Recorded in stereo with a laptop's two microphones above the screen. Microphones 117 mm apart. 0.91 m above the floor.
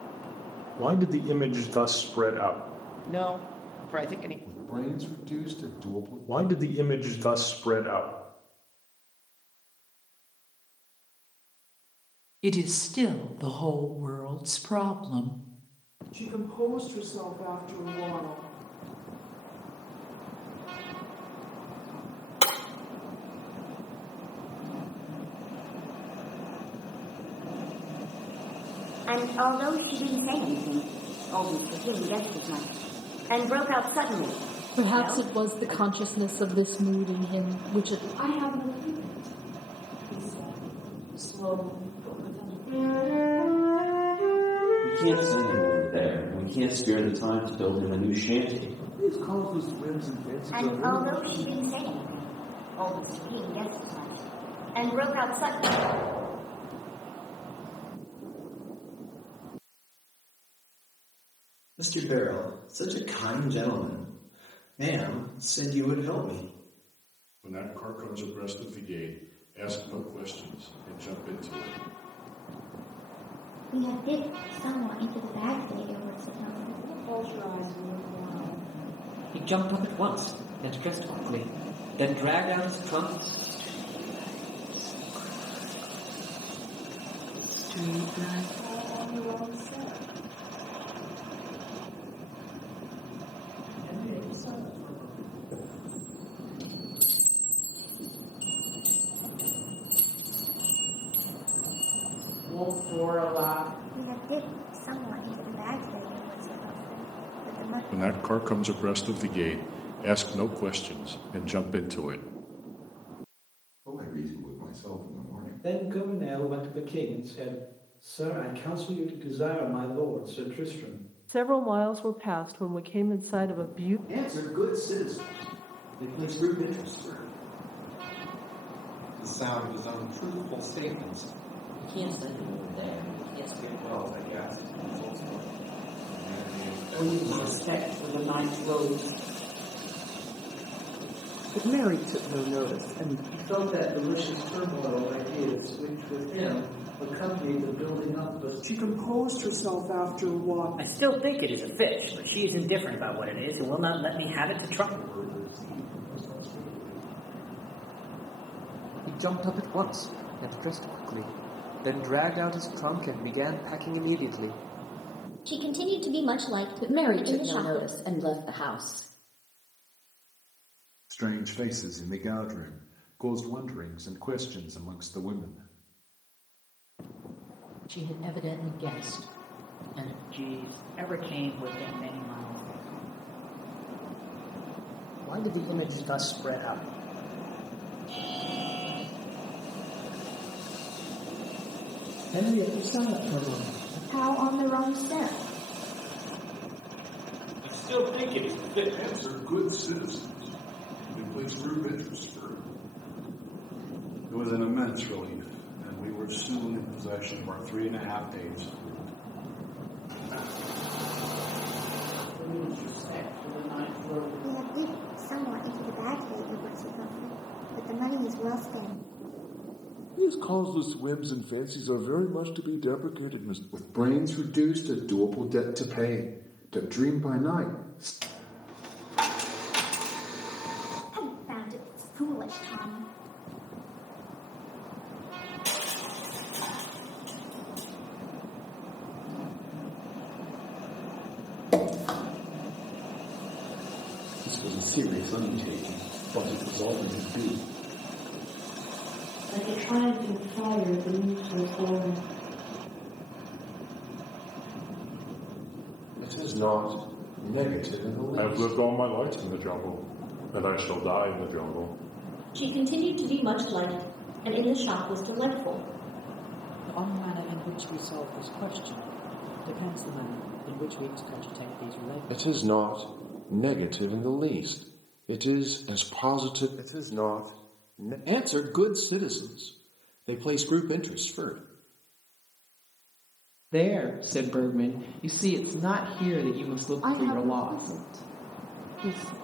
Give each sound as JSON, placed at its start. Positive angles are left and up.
{"t": 0.8, "sound": "a man speaking", "side_deg": -30, "distance_m": 0.5}
{"t": 3.1, "sound": "a man speaking", "side_deg": 10, "distance_m": 0.6}
{"t": 4.5, "sound": "a man speaking", "side_deg": 0, "distance_m": 2.5}
{"t": 6.3, "sound": "a man speaking", "side_deg": 30, "distance_m": 0.7}
{"t": 12.4, "sound": "a woman speaking", "side_deg": -5, "distance_m": 0.9}
{"t": 16.1, "sound": "a woman speaking", "side_deg": 55, "distance_m": 3.0}
{"t": 22.4, "sound": "breaking glass", "side_deg": 60, "distance_m": 1.6}
{"t": 29.1, "sound": "a woman speaking", "side_deg": -15, "distance_m": 1.4}
{"t": 34.8, "sound": "a woman speaking", "side_deg": -45, "distance_m": 0.6}
{"t": 38.2, "sound": "a woman speaking", "side_deg": -45, "distance_m": 5.0}
{"t": 42.7, "sound": "a flute", "side_deg": -45, "distance_m": 5.5}
{"t": 44.8, "sound": "a man speaking", "side_deg": 25, "distance_m": 1.4}
{"t": 49.0, "sound": "a man speaking", "side_deg": -5, "distance_m": 0.8}
{"t": 50.5, "sound": "a woman speaking", "side_deg": -20, "distance_m": 2.0}
{"t": 55.6, "sound": "an explosion", "side_deg": 55, "distance_m": 3.0}
{"t": 61.8, "sound": "a man speaking", "side_deg": 65, "distance_m": 2.5}
{"t": 67.4, "sound": "a man speaking", "side_deg": -5, "distance_m": 2.5}
{"t": 73.7, "sound": "a woman speaking", "side_deg": 70, "distance_m": 1.1}
{"t": 76.8, "sound": "a woman speaking", "side_deg": 65, "distance_m": 1.9}
{"t": 79.3, "sound": "a man speaking", "side_deg": -65, "distance_m": 1.0}
{"t": 83.2, "sound": "whispering", "side_deg": -10, "distance_m": 0.8}
{"t": 88.5, "sound": "a woman speaking", "side_deg": -50, "distance_m": 4.0}
{"t": 93.8, "sound": "a woman speaking", "side_deg": -65, "distance_m": 4.5}
{"t": 95.5, "sound": "a chime", "side_deg": 45, "distance_m": 3.0}
{"t": 102.5, "sound": "a woman speaking", "side_deg": -10, "distance_m": 1.8}
{"t": 104.0, "sound": "a woman speaking", "side_deg": -20, "distance_m": 1.3}
{"t": 107.9, "sound": "a man speaking", "side_deg": 0, "distance_m": 0.7}
{"t": 113.8, "sound": "a man speaking", "side_deg": -45, "distance_m": 4.0}
{"t": 115.6, "sound": "a man speaking", "side_deg": -5, "distance_m": 4.5}
{"t": 121.3, "sound": "a woman speaking", "side_deg": -15, "distance_m": 0.5}
{"t": 124.1, "sound": "a man speaking", "side_deg": -65, "distance_m": 1.5}
{"t": 129.2, "sound": "a man speaking", "side_deg": 70, "distance_m": 1.6}
{"t": 131.8, "sound": "a man speaking", "side_deg": -45, "distance_m": 2.0}
{"t": 133.8, "sound": "a man speaking", "side_deg": -60, "distance_m": 4.0}
{"t": 136.9, "sound": "a woman speaking", "side_deg": -75, "distance_m": 3.0}
{"t": 141.6, "sound": "a woman speaking", "side_deg": -25, "distance_m": 0.6}
{"t": 143.3, "sound": "a man speaking", "side_deg": -20, "distance_m": 2.5}
{"t": 148.6, "sound": "a woman speaking", "side_deg": -25, "distance_m": 1.7}
{"t": 150.8, "sound": "a man speaking", "side_deg": -20, "distance_m": 1.4}
{"t": 154.9, "sound": "a man speaking", "side_deg": 15, "distance_m": 4.0}
{"t": 159.1, "sound": "a man speaking", "side_deg": -35, "distance_m": 0.6}
{"t": 165.5, "sound": "a woman speaking", "side_deg": -45, "distance_m": 0.7}
{"t": 166.8, "sound": "a woman speaking", "side_deg": 40, "distance_m": 0.8}
{"t": 171.1, "sound": "a man speaking", "side_deg": -30, "distance_m": 0.8}
{"t": 177.9, "sound": "a woman speaking", "side_deg": 45, "distance_m": 1.2}
{"t": 180.3, "sound": "a man speaking", "side_deg": -10, "distance_m": 0.9}
{"t": 185.3, "sound": "a man speaking", "side_deg": 35, "distance_m": 0.6}
{"t": 188.1, "sound": "a buzzer", "side_deg": 0, "distance_m": 4.0}
{"t": 192.3, "sound": "a woman speaking", "side_deg": 55, "distance_m": 1.3}
{"t": 194.1, "sound": "a woman speaking", "side_deg": 35, "distance_m": 1.0}
{"t": 197.6, "sound": "a man speaking", "side_deg": -70, "distance_m": 2.0}
{"t": 198.9, "sound": "a man speaking", "side_deg": 25, "distance_m": 3.0}
{"t": 204.3, "sound": "a man speaking", "side_deg": 25, "distance_m": 1.5}
{"t": 210.1, "sound": "a hair dryer", "side_deg": -35, "distance_m": 1.9}
{"t": 212.3, "sound": "a woman speaking", "side_deg": -60, "distance_m": 3.5}
{"t": 214.4, "sound": "a woman speaking", "side_deg": -30, "distance_m": 1.6}
{"t": 220.2, "sound": "a man speaking", "side_deg": 50, "distance_m": 0.6}
{"t": 223.7, "sound": "a man speaking", "side_deg": -5, "distance_m": 1.7}
{"t": 228.2, "sound": "a dropped coin", "side_deg": -5, "distance_m": 0.6}
{"t": 231.1, "sound": "a woman speaking", "side_deg": 20, "distance_m": 2.0}
{"t": 235.7, "sound": "crushing", "side_deg": 80, "distance_m": 1.9}
{"t": 241.7, "sound": "dripping", "side_deg": 5, "distance_m": 0.9}
{"t": 244.4, "sound": "a man speaking", "side_deg": -50, "distance_m": 1.4}
{"t": 249.5, "sound": "a woman speaking", "side_deg": -10, "distance_m": 3.0}
{"t": 256.2, "sound": "a man speaking", "side_deg": 55, "distance_m": 2.5}
{"t": 258.4, "sound": "a man speaking", "side_deg": 40, "distance_m": 0.9}
{"t": 262.6, "sound": "a woman speaking", "side_deg": -60, "distance_m": 1.8}
{"t": 266.9, "sound": "a man speaking", "side_deg": 50, "distance_m": 0.7}
{"t": 272.3, "sound": "a man speaking", "side_deg": -55, "distance_m": 0.6}
{"t": 276.8, "sound": "a man speaking", "side_deg": 25, "distance_m": 0.9}
{"t": 278.3, "sound": "a man speaking", "side_deg": -55, "distance_m": 0.7}
{"t": 283.7, "sound": "a woman speaking", "side_deg": -10, "distance_m": 0.7}
{"t": 287.0, "sound": "a woman speaking", "side_deg": -35, "distance_m": 0.5}